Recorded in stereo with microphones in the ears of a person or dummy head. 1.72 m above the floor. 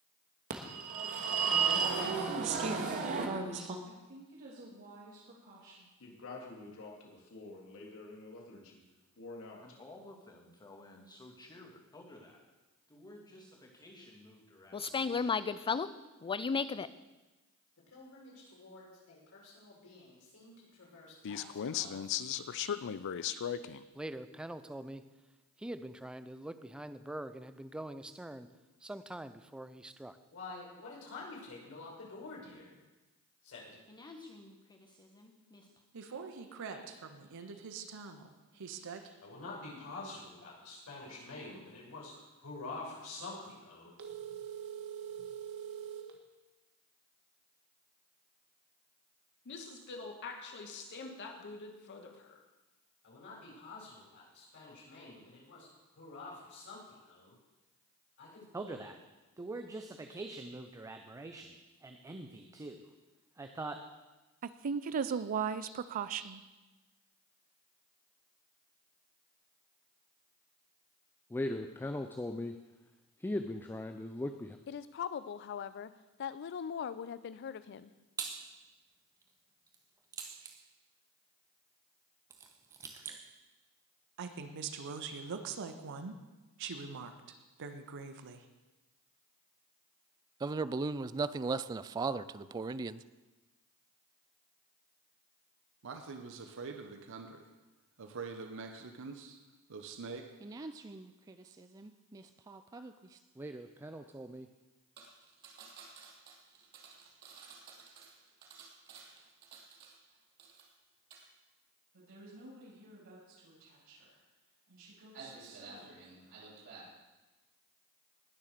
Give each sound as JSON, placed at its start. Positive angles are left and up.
{"t": 0.5, "sound": "a phone ringing", "side_deg": -35, "distance_m": 1.2}
{"t": 2.3, "sound": "a woman speaking", "side_deg": -30, "distance_m": 1.4}
{"t": 3.9, "sound": "a woman speaking", "side_deg": -55, "distance_m": 3.0}
{"t": 6.0, "sound": "a man speaking", "side_deg": 70, "distance_m": 3.5}
{"t": 9.6, "sound": "a man speaking", "side_deg": 25, "distance_m": 2.0}
{"t": 11.9, "sound": "a man speaking", "side_deg": 30, "distance_m": 2.5}
{"t": 14.7, "sound": "a woman speaking", "side_deg": 35, "distance_m": 0.6}
{"t": 17.8, "sound": "a woman speaking", "side_deg": 85, "distance_m": 6.0}
{"t": 21.2, "sound": "a man speaking", "side_deg": 65, "distance_m": 0.7}
{"t": 23.9, "sound": "a man speaking", "side_deg": 0, "distance_m": 0.6}
{"t": 30.3, "sound": "a man speaking", "side_deg": 70, "distance_m": 5.5}
{"t": 33.9, "sound": "a woman speaking", "side_deg": 30, "distance_m": 1.5}
{"t": 35.9, "sound": "a woman speaking", "side_deg": -65, "distance_m": 1.7}
{"t": 39.2, "sound": "a man speaking", "side_deg": 80, "distance_m": 7.0}
{"t": 44.0, "sound": "a phone ringing", "side_deg": -60, "distance_m": 1.3}
{"t": 49.5, "sound": "a woman speaking", "side_deg": 55, "distance_m": 2.0}
{"t": 53.0, "sound": "a man speaking", "side_deg": 75, "distance_m": 7.5}
{"t": 58.5, "sound": "a man speaking", "side_deg": -10, "distance_m": 0.8}
{"t": 64.4, "sound": "a woman speaking", "side_deg": -40, "distance_m": 0.7}
{"t": 71.3, "sound": "a man speaking", "side_deg": 10, "distance_m": 0.7}
{"t": 74.7, "sound": "a woman speaking", "side_deg": 55, "distance_m": 0.6}
{"t": 78.2, "sound": "a crack", "side_deg": -10, "distance_m": 1.7}
{"t": 82.3, "sound": "a crack", "side_deg": -10, "distance_m": 1.0}
{"t": 84.2, "sound": "a woman speaking", "side_deg": -55, "distance_m": 1.2}
{"t": 90.4, "sound": "a man speaking", "side_deg": -25, "distance_m": 0.5}
{"t": 95.8, "sound": "a man speaking", "side_deg": -75, "distance_m": 1.3}
{"t": 100.4, "sound": "a woman speaking", "side_deg": -25, "distance_m": 0.6}
{"t": 103.3, "sound": "a man speaking", "side_deg": -20, "distance_m": 0.6}
{"t": 105.0, "sound": "a dropped coin", "side_deg": -55, "distance_m": 3.0}
{"t": 111.9, "sound": "a woman speaking", "side_deg": -80, "distance_m": 7.5}
{"t": 115.1, "sound": "a man speaking", "side_deg": -75, "distance_m": 7.0}